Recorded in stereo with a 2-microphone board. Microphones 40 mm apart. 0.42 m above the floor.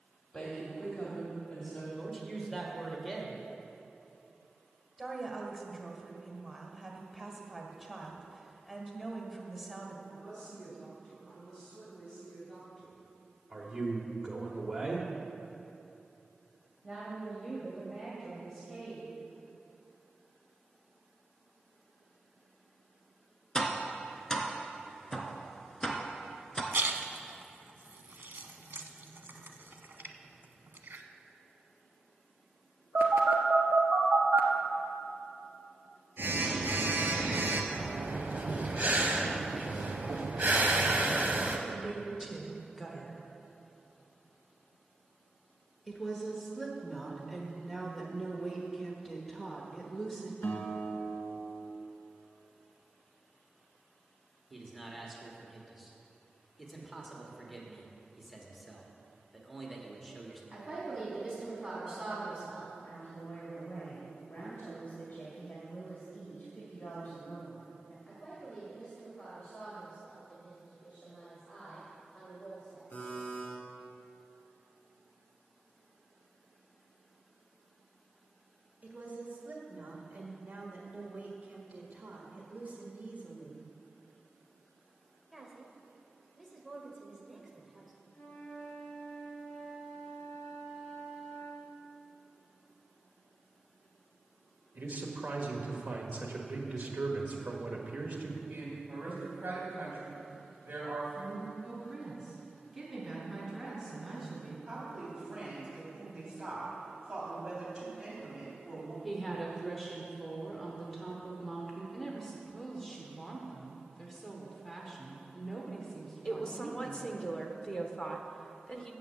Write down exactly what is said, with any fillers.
Thank you. We come and so don't use that word again. Darya Alexandrovna, meanwhile, having pacified the child, and knowing from the sound of I must see a doctor. I must certainly see a doctor. Are you going away? Not only you, but the Magda in this cave. It was a slip knot, and now that no weight kept it taut, it loosened. He does not ask for forgiveness. It's impossible to forgive me, he says himself, but only that you would show yourself. I quite believe the distant father saw himself around the way away. Brown told us that Jackie had a will as each fifty dollars a month. I quite believe the distant father saw himself in his position on his eye on the will set. It was a slip knot, and now that no weight kept it taut, it loosened easily. Yes, Missus Morganson is an excellent housekeeper. It is surprising to find such a big disturbance from what appears to be in aristocratic country. There are few. Oh, Prince, give me back my dress, and I shall be probably friends with whom they saw thought the weather too inclement. He had a threshing floor on the top of Mountain. I never supposed she'd want them. They're so old-fashioned. Nobody seems to. It was somewhat singular, Theo thought, that he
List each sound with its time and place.
0.3 s a woman speaking: 30° left (ahead or behind), 1.7 m; by 1.8 s 60° left (ahead or behind), 2.5 m
1.9 s a woman speaking: 15° left (ahead or behind), 1.6 m
5.0 s a woman speaking: 5° right (ahead or behind), 1.4 m
10.1 s a woman speaking: 25° left (ahead or behind), 3.5 m
13.5 s a man speaking: 20° right (ahead or behind), 1.1 m
16.8 s a woman speaking: centre (ahead or behind), 1.7 m
23.6 s tapping: 20° left (ahead or behind), 1.0 m
26.7 s a splash: 65° right (ahead or behind), 0.6 m
33.0 s a phone buzzing: 80° right, 1.3 m
37.7 s breathing: 50° right (ahead or behind), 1.0 m
41.7 s a woman speaking: 10° left (ahead or behind), 1.4 m
45.9 s a woman speaking: 10° left (ahead or behind), 1.0 m
50.4 s a guitar: 60° left (ahead or behind), 1.2 m
54.5 s a man speaking: 5° right (ahead or behind), 1.3 m
60.5 s a woman speaking: 10° right (ahead or behind), 4 m
62.8 s a woman speaking: 55° left (ahead or behind), 2 m
68.1 s a woman speaking: 30° left (ahead or behind), 1.6 m
72.9 s a buzzer: 55° left (ahead or behind), 4 m
78.8 s a woman speaking: 45° right (ahead or behind), 1.8 m
85.3 s a woman speaking: centre (ahead or behind), 1.5 m
88.1 s a flute: 80° left, 2 m
94.8 s a man speaking: 50° right (ahead or behind), 1.4 m
98.5 s a man speaking: 55° right (ahead or behind), 3 m
101.6 s a woman speaking: centre (ahead or behind), 3.5 m
104.7 s a woman speaking: 25° right (ahead or behind), 3.5 m
109.0 s a woman speaking: 5° left (ahead or behind), 1.0 m
111.9 s a woman speaking: 15° left (ahead or behind), 1.1 m
116.2 s a woman speaking: 25° left (ahead or behind), 0.8 m